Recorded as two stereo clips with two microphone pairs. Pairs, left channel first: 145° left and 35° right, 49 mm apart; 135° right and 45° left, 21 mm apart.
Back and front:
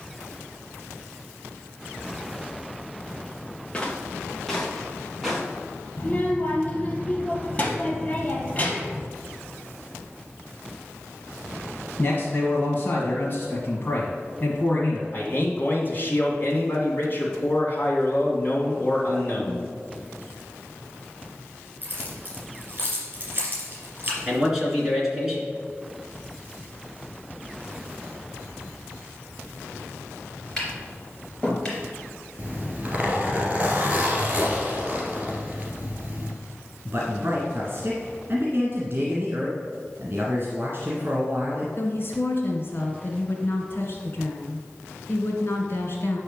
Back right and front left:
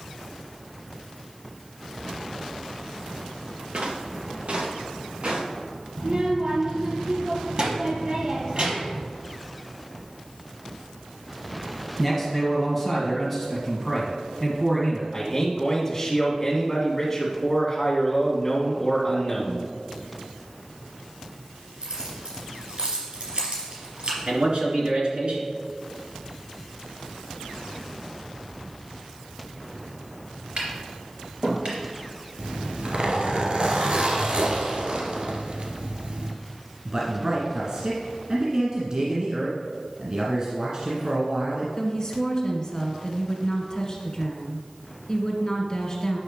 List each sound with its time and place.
3.7 s footsteps: 75° left, 1.9 m; by 5.5 s 50° left, 3 m
6.0 s a child speaking: 85° left, 2.5 m
12.0 s a man speaking: 140° left, 1.8 m
15.1 s a man speaking: 155° left, 2 m
21.8 s keys jangling: 15° left, 3.5 m
24.3 s a man speaking: 45° left, 2.5 m
30.6 s tapping: 70° left, 3 m
32.4 s a zipper: 25° left, 1.8 m
36.9 s a man speaking: 5° right, 2.0 m
41.8 s a woman speaking: 170° left, 2 m